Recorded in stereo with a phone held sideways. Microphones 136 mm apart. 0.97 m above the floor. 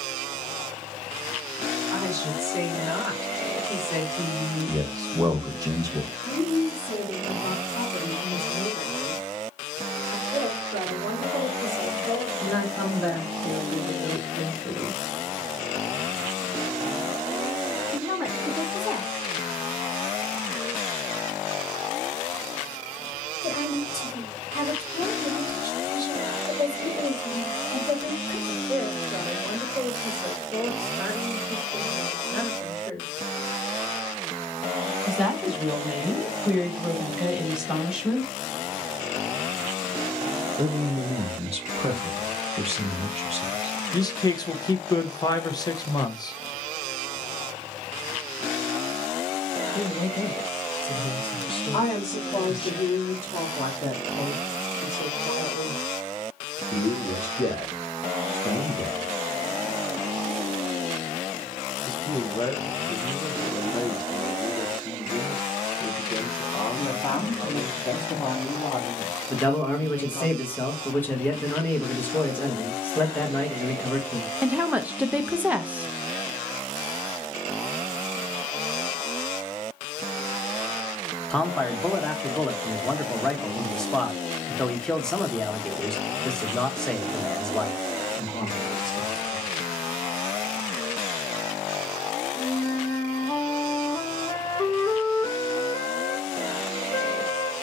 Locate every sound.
1.9 s a woman speaking: 20° right (ahead or behind), 2 m
4.7 s a man speaking: 25° right (ahead or behind), 0.9 m
6.2 s a woman speaking: 45° left (ahead or behind), 2 m
10.1 s a woman speaking: 40° left (ahead or behind), 2.5 m
12.4 s a woman speaking: centre (ahead or behind), 2 m
17.9 s a woman speaking: 15° right (ahead or behind), 1.7 m
23.4 s a woman speaking: 25° left (ahead or behind), 3 m
28.5 s a woman speaking: 5° left (ahead or behind), 2.5 m
35.1 s a woman speaking: 5° right (ahead or behind), 2.5 m
40.6 s a man speaking: 45° right (ahead or behind), 0.9 m
43.9 s a man speaking: 25° left (ahead or behind), 0.7 m
49.8 s a man speaking: 40° left (ahead or behind), 0.7 m
51.7 s a woman speaking: 20° left (ahead or behind), 2.5 m
56.7 s a man speaking: 20° left (ahead or behind), 1.9 m
61.9 s a man speaking: 30° left (ahead or behind), 0.9 m
66.8 s a woman speaking: 30° left (ahead or behind), 1.4 m
69.3 s a man speaking: 15° left (ahead or behind), 1.3 m
74.4 s a woman speaking: 10° right (ahead or behind), 0.6 m
81.3 s a man speaking: 5° left (ahead or behind), 0.9 m
88.2 s a man speaking: 30° left (ahead or behind), 2.5 m
92.3 s a flute: 25° left (ahead or behind), 0.5 m